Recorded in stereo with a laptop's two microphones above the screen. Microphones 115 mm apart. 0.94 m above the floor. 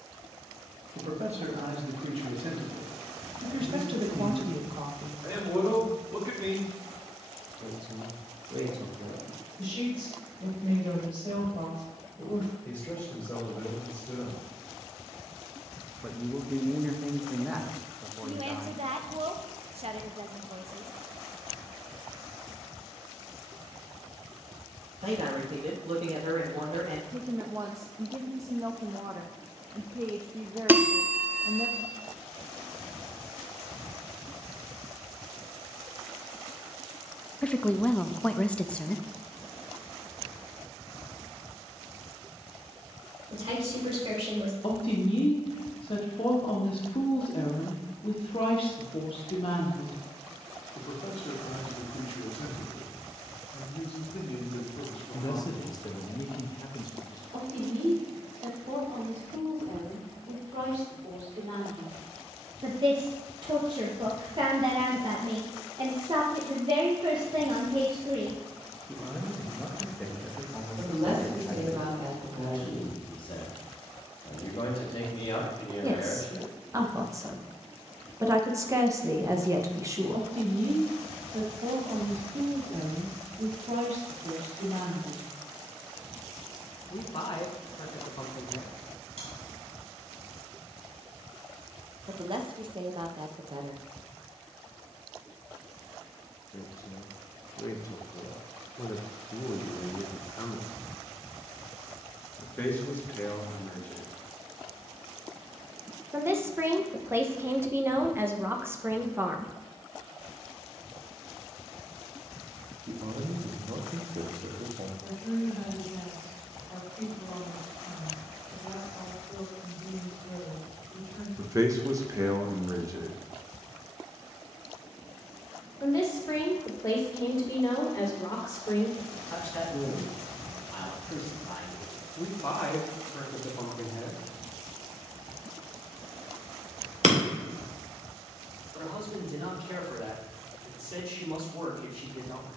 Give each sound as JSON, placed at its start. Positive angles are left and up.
{"t": 0.9, "sound": "a man speaking", "side_deg": -70, "distance_m": 1.3}
{"t": 3.4, "sound": "a woman speaking", "side_deg": -50, "distance_m": 0.9}
{"t": 5.2, "sound": "a man speaking", "side_deg": -35, "distance_m": 2.0}
{"t": 7.6, "sound": "a woman speaking", "side_deg": -50, "distance_m": 2.0}
{"t": 9.6, "sound": "a woman speaking", "side_deg": -50, "distance_m": 3.5}
{"t": 12.6, "sound": "a man speaking", "side_deg": 20, "distance_m": 2.5}
{"t": 16.0, "sound": "a man speaking", "side_deg": -5, "distance_m": 0.6}
{"t": 18.2, "sound": "a woman speaking", "side_deg": -60, "distance_m": 0.7}
{"t": 25.0, "sound": "a man speaking", "side_deg": -60, "distance_m": 1.5}
{"t": 27.1, "sound": "a woman speaking", "side_deg": -30, "distance_m": 0.6}
{"t": 30.7, "sound": "a bell", "side_deg": -15, "distance_m": 0.6}
{"t": 37.4, "sound": "a woman speaking", "side_deg": 10, "distance_m": 0.5}
{"t": 43.3, "sound": "a woman speaking", "side_deg": -60, "distance_m": 3.0}
{"t": 44.6, "sound": "a woman speaking", "side_deg": 50, "distance_m": 1.3}
{"t": 50.8, "sound": "a man speaking", "side_deg": 55, "distance_m": 1.4}
{"t": 55.1, "sound": "a man speaking", "side_deg": 35, "distance_m": 0.6}
{"t": 57.3, "sound": "a woman speaking", "side_deg": -80, "distance_m": 3.0}
{"t": 62.6, "sound": "a woman speaking", "side_deg": -40, "distance_m": 0.9}
{"t": 68.9, "sound": "a man speaking", "side_deg": 0, "distance_m": 0.9}
{"t": 70.8, "sound": "a woman speaking", "side_deg": -65, "distance_m": 3.0}
{"t": 72.5, "sound": "a man speaking", "side_deg": 45, "distance_m": 1.4}
{"t": 75.8, "sound": "a woman speaking", "side_deg": -30, "distance_m": 0.8}
{"t": 80.1, "sound": "a woman speaking", "side_deg": -75, "distance_m": 1.9}
{"t": 86.9, "sound": "a man speaking", "side_deg": 45, "distance_m": 1.0}
{"t": 89.2, "sound": "chewing", "side_deg": -60, "distance_m": 3.0}
{"t": 92.1, "sound": "a woman speaking", "side_deg": -45, "distance_m": 0.6}
{"t": 96.5, "sound": "a woman speaking", "side_deg": 30, "distance_m": 0.7}
{"t": 102.4, "sound": "a man speaking", "side_deg": 15, "distance_m": 1.6}
{"t": 106.1, "sound": "a woman speaking", "side_deg": -20, "distance_m": 0.7}
{"t": 112.9, "sound": "a man speaking", "side_deg": -60, "distance_m": 1.0}
{"t": 115.0, "sound": "a woman speaking", "side_deg": 15, "distance_m": 2.5}
{"t": 121.4, "sound": "a man speaking", "side_deg": -30, "distance_m": 0.9}
{"t": 125.8, "sound": "a woman speaking", "side_deg": 30, "distance_m": 2.5}
{"t": 129.1, "sound": "a man speaking", "side_deg": 20, "distance_m": 1.6}
{"t": 132.2, "sound": "a man speaking", "side_deg": 20, "distance_m": 1.2}
{"t": 137.0, "sound": "breaking glass", "side_deg": -85, "distance_m": 1.6}
{"t": 138.7, "sound": "a man speaking", "side_deg": -60, "distance_m": 3.0}